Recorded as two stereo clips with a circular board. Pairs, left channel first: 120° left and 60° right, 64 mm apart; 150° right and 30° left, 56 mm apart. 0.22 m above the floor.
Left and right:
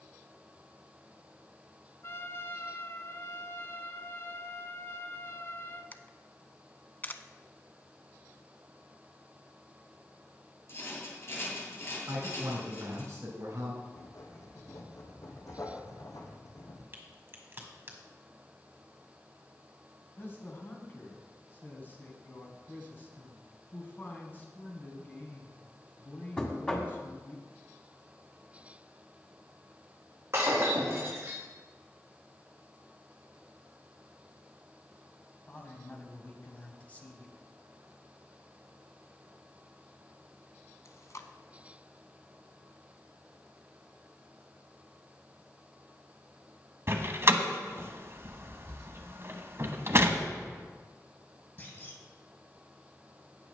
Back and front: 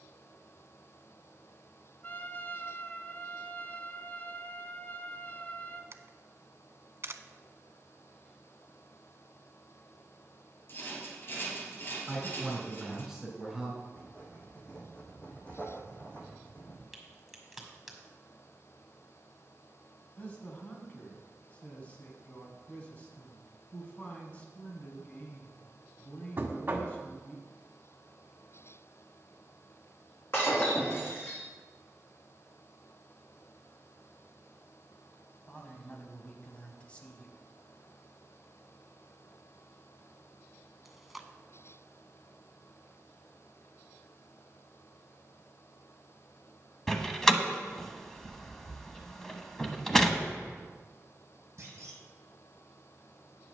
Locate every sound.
2.0 s a trumpet: 160° left, 0.8 m
5.9 s a camera shutter: 60° left, 0.5 m
10.7 s a rattle: 165° left, 3 m
12.1 s a man speaking: 55° right, 1.8 m
13.8 s writing: 145° left, 2.5 m
16.9 s a crack: 55° right, 1.8 m
20.2 s a man speaking: 160° left, 2 m
26.4 s knocking: 50° left, 1.5 m
30.3 s breaking glass: 110° right, 4.5 m
35.5 s a man speaking: 160° left, 1.6 m
40.9 s chewing: 115° left, 0.8 m
46.9 s a door slam: 70° right, 1.1 m
51.6 s a clunk: 65° left, 2.5 m